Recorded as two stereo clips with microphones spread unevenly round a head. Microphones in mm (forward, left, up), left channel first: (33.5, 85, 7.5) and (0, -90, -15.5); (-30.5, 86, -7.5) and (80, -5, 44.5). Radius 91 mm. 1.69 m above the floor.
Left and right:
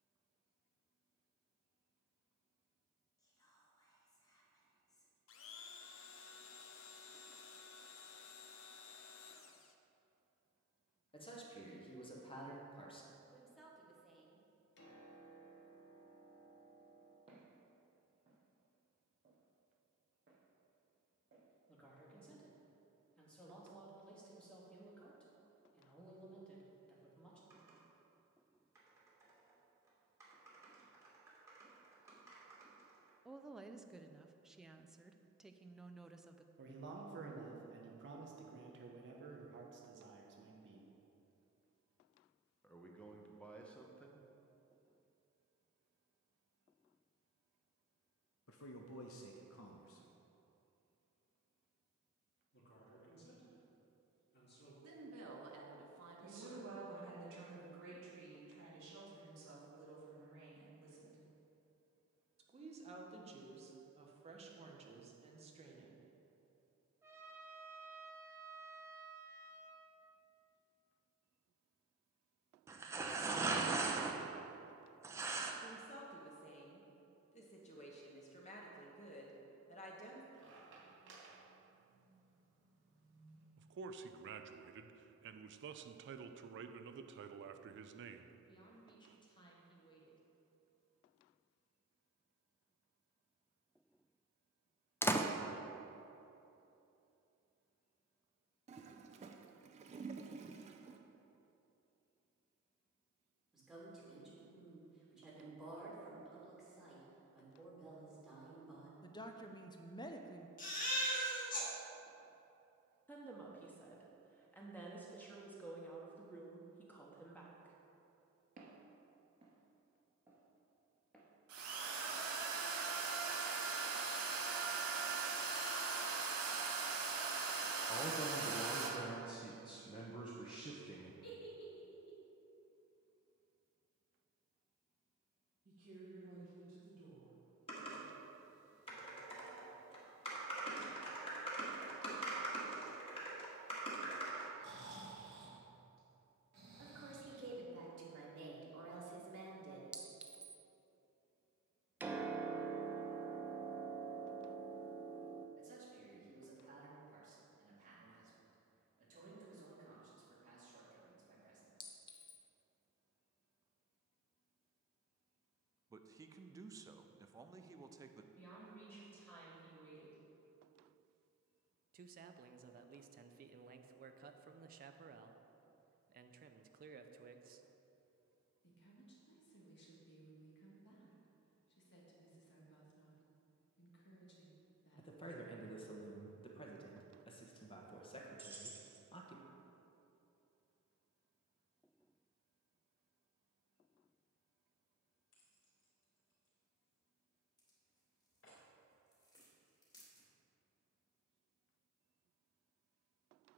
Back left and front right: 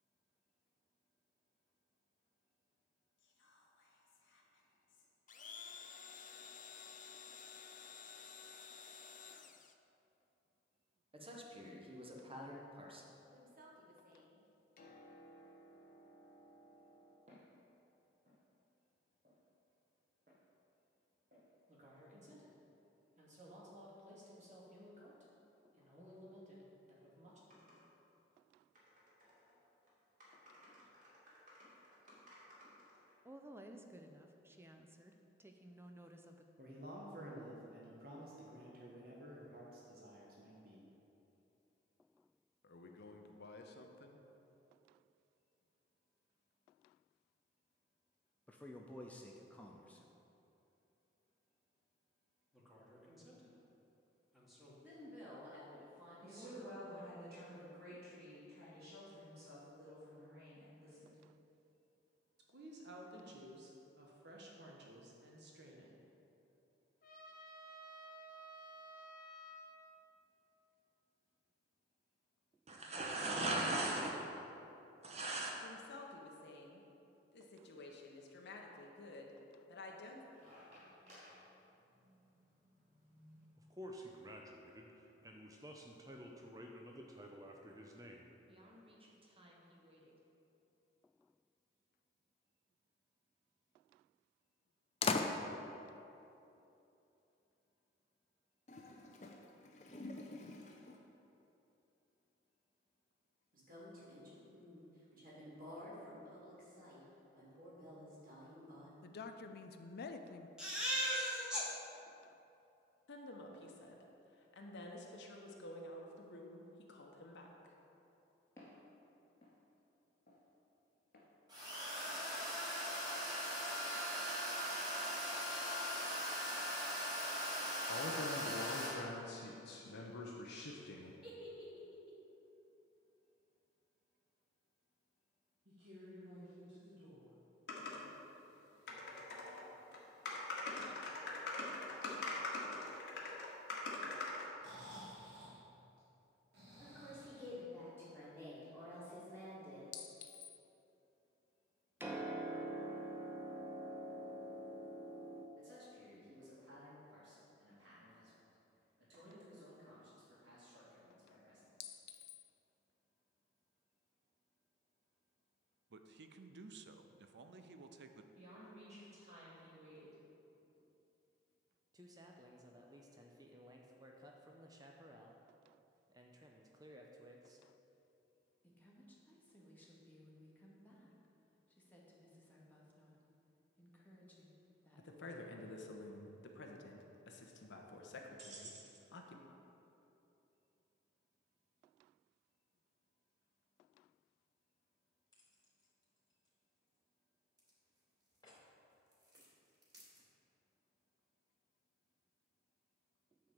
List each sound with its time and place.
3.2 s whispering: 150° left, 1.8 m
5.3 s a blender: 100° left, 0.6 m
11.1 s a man speaking: 15° left, 1.5 m
13.3 s a woman speaking: 10° right, 1.7 m
14.8 s a piano: 105° left, 1.4 m
17.3 s footsteps: 40° right, 3 m; by 21.5 s 70° right, 4.5 m
21.7 s a man speaking: 5° right, 2.5 m
27.5 s typing on a keyboard: 25° right, 3 m
33.2 s a woman speaking: 5° right, 0.5 m
36.6 s a man speaking: 70° right, 1.3 m
42.6 s a man speaking: 165° left, 0.8 m
48.5 s a man speaking: 65° left, 0.8 m
52.5 s a man speaking: 45° left, 3 m
54.8 s a woman speaking: 115° right, 1.8 m
56.2 s a woman speaking: 80° right, 3.5 m
62.4 s a woman speaking: 40° right, 1.5 m
67.0 s a trumpet: straight behind, 1.3 m
72.7 s tearing paper: 20° right, 1.0 m
75.6 s a woman speaking: 135° left, 1.2 m
80.3 s a squeak: 80° right, 3.5 m
83.6 s a man speaking: 90° right, 0.7 m
88.5 s a woman speaking: 15° left, 1.4 m
95.0 s a door slam: 90° left, 0.5 m
98.7 s a toilet flushing: 155° right, 0.7 m
103.5 s a woman speaking: 15° right, 3 m
109.0 s a woman speaking: 130° left, 0.5 m
110.6 s a baby crying: 40° left, 2 m
113.1 s a woman speaking: 160° left, 1.2 m
118.6 s footsteps: 120° right, 2.0 m; by 122.2 s 125° left, 2 m
121.5 s a drill: 100° right, 2 m
127.9 s a man speaking: 145° left, 0.9 m
131.2 s a giggle: 40° left, 2.5 m
135.7 s a woman speaking: 55° right, 2 m
137.7 s typing on a keyboard: 130° left, 1.7 m
144.6 s snoring: 70° right, 3.5 m
146.8 s a woman speaking: 115° right, 2 m
149.9 s a clink: 165° left, 0.6 m
152.0 s a piano: 15° right, 0.8 m
155.6 s a man speaking: 50° right, 3.5 m
161.8 s a clink: 130° left, 0.7 m
165.9 s a man speaking: 30° right, 0.6 m
168.3 s a woman speaking: straight ahead, 3 m
171.9 s a man speaking: 70° right, 0.6 m
178.6 s a woman speaking: 55° left, 2 m
185.0 s a man speaking: 135° left, 1.1 m
188.4 s keys jangling: 20° right, 1.3 m
195.3 s keys jangling: 70° left, 3.5 m
197.6 s tearing paper: 15° left, 2.5 m